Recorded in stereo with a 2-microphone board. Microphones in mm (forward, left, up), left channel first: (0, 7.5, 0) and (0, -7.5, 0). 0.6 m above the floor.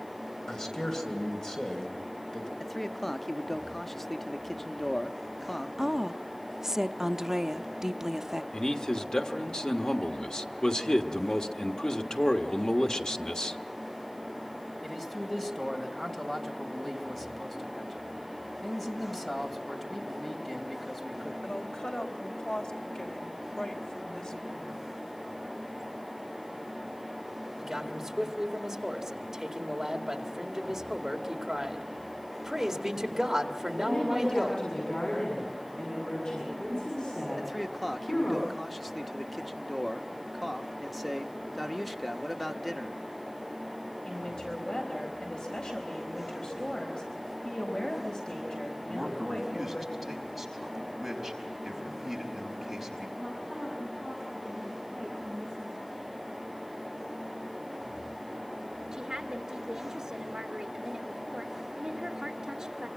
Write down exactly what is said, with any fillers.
I scarcely need say that... At three o'clock he would go cautiously to the kitchen door, cough. Oh, said Andrea, deeply affected. Beneath his deference and humbleness was hid the most inquisitorial maliciousness. It is through this door that ontological belief was supposed to enter. Things in themselves were to be believed in because we could. And I'll cut out the closet and get him right from this room. He got him swiftly from his horse, and taking the lad by the fringe of his hauberk, he cried, "Praise be to God, for now am I healed." At three o'clock, he would go cautiously to the kitchen door, cough, and say, "Daryushka, what about dinner?" In winter weather, and especially in winter storms, be aware of this danger and avoid it. Refuses to take this trouble, which, if repeated in the case of She had been deeply interested in Marguerite the minute before, and in her heart touched but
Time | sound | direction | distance
0.5 | a man speaking | 40° left (ahead or behind) | 3 m
2.6 | a man speaking | 15° left (ahead or behind) | 0.6 m
5.8 | a woman speaking | 25° right (ahead or behind) | 0.6 m
8.5 | a man speaking | 60° left (ahead or behind) | 1.3 m
14.8 | a man speaking | 15° left (ahead or behind) | 3 m
21.4 | a woman speaking | 65° left (ahead or behind) | 3 m
27.6 | a man speaking | 25° right (ahead or behind) | 2 m
33.8 | a woman speaking | 80° left | 6.5 m
37.4 | a man speaking | 5° left (ahead or behind) | 1.2 m
44.0 | a woman speaking | 55° left (ahead or behind) | 4 m
48.9 | a man speaking | 5° right (ahead or behind) | 4.5 m
53.2 | a woman speaking | 35° left (ahead or behind) | 5.5 m
58.9 | a woman speaking | 40° right (ahead or behind) | 1.1 m